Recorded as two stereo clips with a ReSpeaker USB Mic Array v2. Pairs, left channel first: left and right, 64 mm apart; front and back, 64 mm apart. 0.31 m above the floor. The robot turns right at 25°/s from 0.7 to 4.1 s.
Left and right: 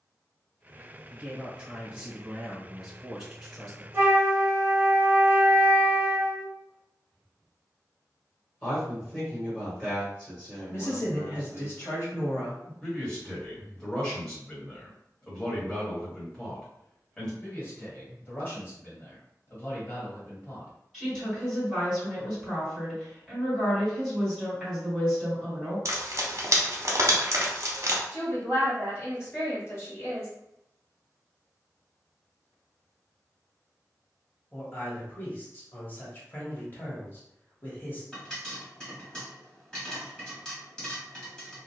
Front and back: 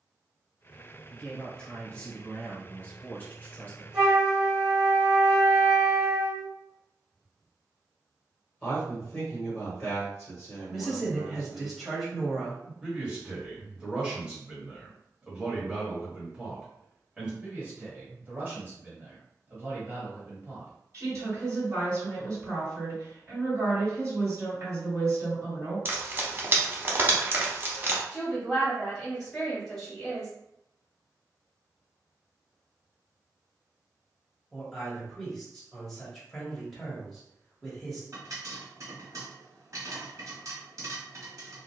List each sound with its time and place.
1.1 s a man speaking: 60° right, 0.9 m; by 3.8 s 5° left, 0.9 m
3.9 s a flute: 125° right, 1.0 m; by 6.5 s 120° right, 1.0 m
8.6 s a man speaking: 55° left, 1.3 m
10.7 s a woman speaking: 90° left, 1.1 m
12.8 s a man speaking: 145° left, 1.2 m
17.4 s a man speaking: 130° left, 1.3 m
20.9 s a woman speaking: 175° right, 1.8 m
25.9 s frying: 125° right, 0.7 m
28.1 s a woman speaking: 80° left, 1.8 m
34.5 s a man speaking: 80° left, 1.1 m
38.1 s a pop: 165° left, 1.2 m